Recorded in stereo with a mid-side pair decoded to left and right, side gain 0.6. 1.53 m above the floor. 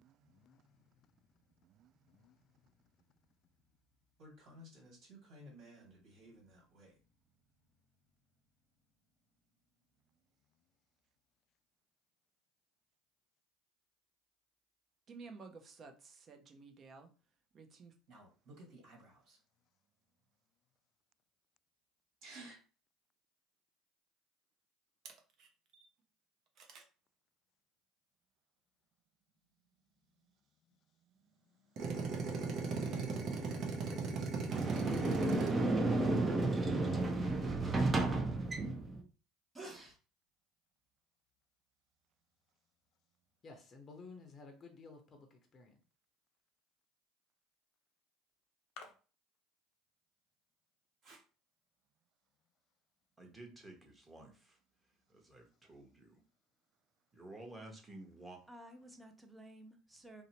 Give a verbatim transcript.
Lord Coniston is too kind a man to behave in that way. Give me a mug of suds, said Jimmie Dale, reaching... Now, look at the eyebrows. Yes, and Balloon has had a good deal of public experience. I did take his life, as I've told you. You're all asking why... I was not to blame, sir.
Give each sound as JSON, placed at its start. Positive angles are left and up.
{"t": 4.2, "sound": "a man speaking", "azimuth_deg": -65, "distance_m": 1.6}
{"t": 15.1, "sound": "a woman speaking", "azimuth_deg": -40, "distance_m": 0.6}
{"t": 18.1, "sound": "a man speaking", "azimuth_deg": -65, "distance_m": 1.5}
{"t": 22.2, "sound": "a gasp", "azimuth_deg": -65, "distance_m": 1.6}
{"t": 25.1, "sound": "a camera shutter", "azimuth_deg": -55, "distance_m": 0.6}
{"t": 31.8, "sound": "a drill", "azimuth_deg": -55, "distance_m": 0.7}
{"t": 34.5, "sound": "a sliding door", "azimuth_deg": -25, "distance_m": 0.5}
{"t": 39.5, "sound": "a sneeze", "azimuth_deg": -10, "distance_m": 1.6}
{"t": 43.4, "sound": "a man speaking", "azimuth_deg": 35, "distance_m": 0.6}
{"t": 48.8, "sound": "a splash", "azimuth_deg": 70, "distance_m": 0.5}
{"t": 51.0, "sound": "tape being pulled", "azimuth_deg": -50, "distance_m": 1.1}
{"t": 53.2, "sound": "a man speaking", "azimuth_deg": -15, "distance_m": 0.9}
{"t": 58.5, "sound": "a woman speaking", "azimuth_deg": -10, "distance_m": 0.6}